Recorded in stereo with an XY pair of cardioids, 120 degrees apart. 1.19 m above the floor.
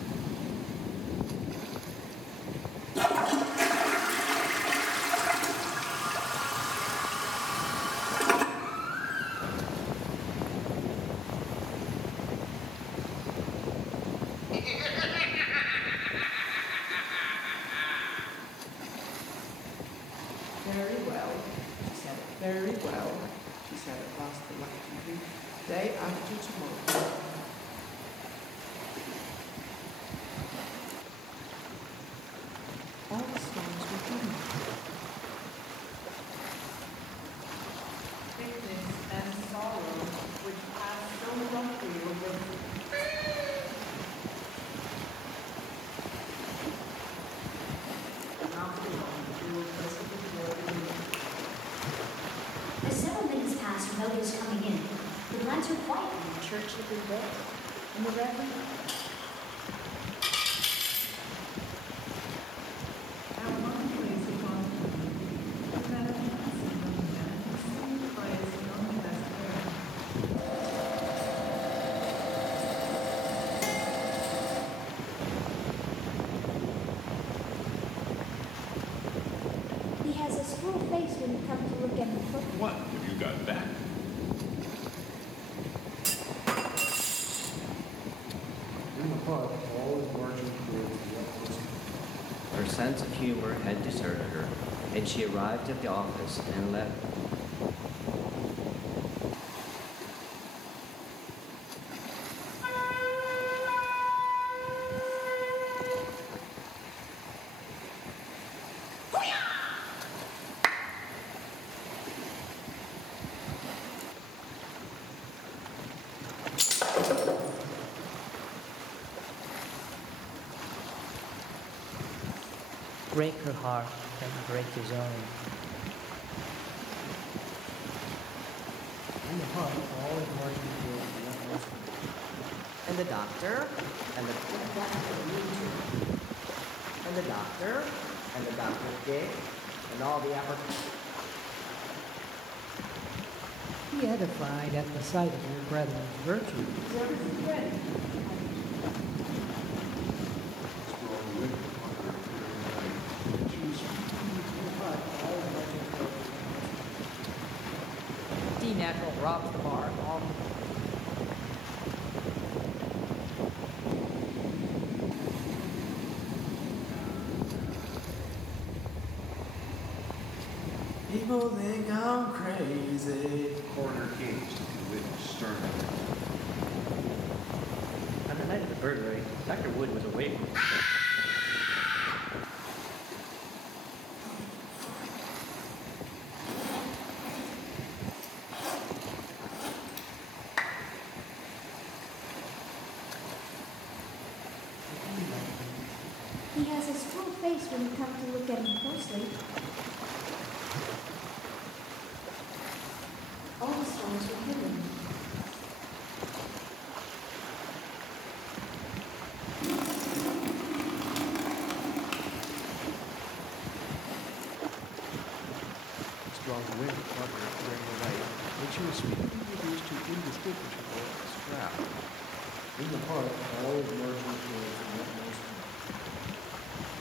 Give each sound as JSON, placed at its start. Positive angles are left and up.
{"t": 3.0, "sound": "a toilet flushing", "azimuth_deg": -5, "distance_m": 0.9}
{"t": 8.6, "sound": "a baby crying", "azimuth_deg": 65, "distance_m": 3.5}
{"t": 14.5, "sound": "laughter", "azimuth_deg": 40, "distance_m": 2.0}
{"t": 20.6, "sound": "a woman speaking", "azimuth_deg": 65, "distance_m": 1.7}
{"t": 22.4, "sound": "a woman speaking", "azimuth_deg": 35, "distance_m": 1.4}
{"t": 26.9, "sound": "a door slam", "azimuth_deg": 45, "distance_m": 2.5}
{"t": 33.1, "sound": "a woman speaking", "azimuth_deg": -10, "distance_m": 0.9}
{"t": 38.4, "sound": "a woman speaking", "azimuth_deg": 60, "distance_m": 3.5}
{"t": 42.6, "sound": "a cat meowing", "azimuth_deg": -65, "distance_m": 1.3}
{"t": 48.4, "sound": "a woman speaking", "azimuth_deg": 60, "distance_m": 3.0}
{"t": 51.1, "sound": "a finger snap", "azimuth_deg": -30, "distance_m": 0.7}
{"t": 52.8, "sound": "a woman speaking", "azimuth_deg": 45, "distance_m": 3.0}
{"t": 56.2, "sound": "a woman speaking", "azimuth_deg": -55, "distance_m": 1.3}
{"t": 58.9, "sound": "a dropped coin", "azimuth_deg": 45, "distance_m": 2.5}
{"t": 63.4, "sound": "a woman speaking", "azimuth_deg": 50, "distance_m": 4.0}
{"t": 70.4, "sound": "a drill", "azimuth_deg": 70, "distance_m": 3.5}
{"t": 73.6, "sound": "a guitar", "azimuth_deg": 55, "distance_m": 3.5}
{"t": 80.0, "sound": "a woman speaking", "azimuth_deg": 20, "distance_m": 0.8}
{"t": 82.5, "sound": "a man speaking", "azimuth_deg": 45, "distance_m": 1.2}
{"t": 86.0, "sound": "a clunk", "azimuth_deg": -25, "distance_m": 0.8}
{"t": 89.0, "sound": "a man speaking", "azimuth_deg": -65, "distance_m": 1.5}
{"t": 92.6, "sound": "a man speaking", "azimuth_deg": 15, "distance_m": 1.1}
{"t": 102.6, "sound": "a flute", "azimuth_deg": 55, "distance_m": 4.0}
{"t": 109.1, "sound": "a shout", "azimuth_deg": 55, "distance_m": 1.0}
{"t": 110.6, "sound": "a clap", "azimuth_deg": -45, "distance_m": 0.9}
{"t": 116.6, "sound": "breaking glass", "azimuth_deg": 30, "distance_m": 2.0}
{"t": 123.1, "sound": "a man speaking", "azimuth_deg": -45, "distance_m": 0.5}
{"t": 129.3, "sound": "a man speaking", "azimuth_deg": 40, "distance_m": 0.9}
{"t": 132.8, "sound": "a man speaking", "azimuth_deg": -60, "distance_m": 0.6}
{"t": 134.5, "sound": "a woman speaking", "azimuth_deg": 65, "distance_m": 4.0}
{"t": 137.0, "sound": "a man speaking", "azimuth_deg": 55, "distance_m": 0.8}
{"t": 140.7, "sound": "a snare drum", "azimuth_deg": 25, "distance_m": 1.0}
{"t": 143.9, "sound": "a man speaking", "azimuth_deg": -20, "distance_m": 0.7}
{"t": 146.8, "sound": "a woman speaking", "azimuth_deg": 50, "distance_m": 2.5}
{"t": 150.8, "sound": "a man speaking", "azimuth_deg": 40, "distance_m": 1.9}
{"t": 154.5, "sound": "a man speaking", "azimuth_deg": 65, "distance_m": 3.0}
{"t": 158.5, "sound": "a woman speaking", "azimuth_deg": 40, "distance_m": 0.8}
{"t": 166.8, "sound": "a dog barking", "azimuth_deg": 50, "distance_m": 2.0}
{"t": 171.1, "sound": "singing", "azimuth_deg": 30, "distance_m": 1.3}
{"t": 173.6, "sound": "a man speaking", "azimuth_deg": -45, "distance_m": 1.2}
{"t": 178.3, "sound": "a man speaking", "azimuth_deg": -60, "distance_m": 1.0}
{"t": 180.5, "sound": "a scream", "azimuth_deg": 65, "distance_m": 3.0}
{"t": 184.2, "sound": "a zipper", "azimuth_deg": 15, "distance_m": 1.7}
{"t": 190.6, "sound": "a clap", "azimuth_deg": 40, "distance_m": 1.4}
{"t": 194.9, "sound": "a man speaking", "azimuth_deg": 35, "distance_m": 2.5}
{"t": 196.6, "sound": "a woman speaking", "azimuth_deg": -5, "distance_m": 1.1}
{"t": 198.6, "sound": "a chime", "azimuth_deg": 65, "distance_m": 3.5}
{"t": 203.6, "sound": "a woman speaking", "azimuth_deg": 55, "distance_m": 3.0}
{"t": 209.6, "sound": "a splash", "azimuth_deg": 0, "distance_m": 1.2}
{"t": 216.3, "sound": "a man speaking", "azimuth_deg": 60, "distance_m": 0.5}
{"t": 222.8, "sound": "a man speaking", "azimuth_deg": 40, "distance_m": 1.3}